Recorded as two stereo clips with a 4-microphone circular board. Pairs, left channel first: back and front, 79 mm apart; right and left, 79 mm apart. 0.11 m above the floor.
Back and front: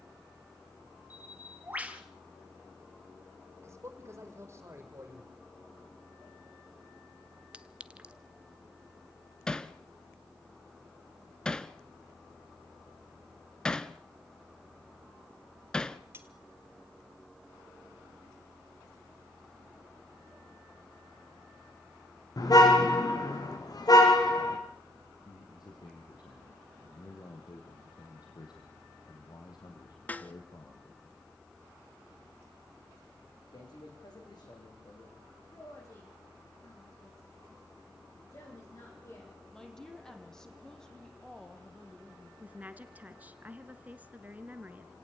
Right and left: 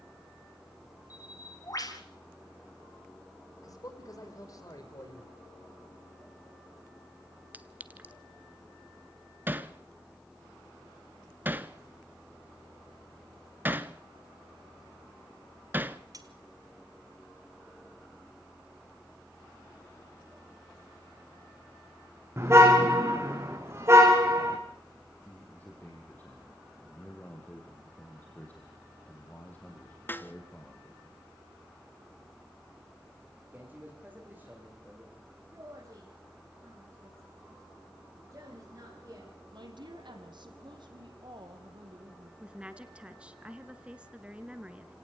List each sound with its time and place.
1.1 s a bird: 65° right, 2.5 m
3.6 s a man speaking: 50° right, 5.5 m
7.5 s a clink: 55° left, 1.0 m
9.5 s hammering: 115° left, 1.0 m
16.1 s cutlery clinking: 55° left, 1.9 m
22.4 s a car horn: 145° left, 3.5 m
25.2 s a man speaking: 160° right, 3.5 m
30.1 s a snare drum: 130° right, 1.1 m
33.5 s a man speaking: 155° left, 7.5 m
35.5 s a woman speaking: 140° left, 6.5 m
39.5 s a woman speaking: 100° left, 4 m
42.4 s a woman speaking: 35° left, 1.6 m